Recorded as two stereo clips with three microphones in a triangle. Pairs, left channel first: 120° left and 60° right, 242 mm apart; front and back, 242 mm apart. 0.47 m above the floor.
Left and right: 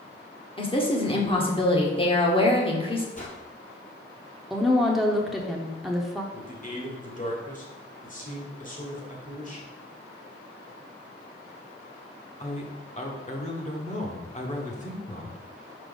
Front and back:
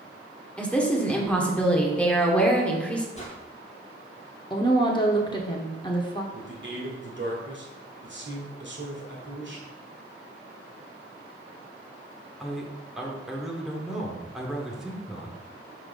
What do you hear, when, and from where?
0.6 s a woman speaking: 80° left, 1.2 m
3.1 s a whoosh: 65° left, 2 m
4.5 s a woman speaking: 30° left, 0.8 m
6.3 s a man speaking: 165° left, 1.7 m
12.4 s a man speaking: 95° left, 1.2 m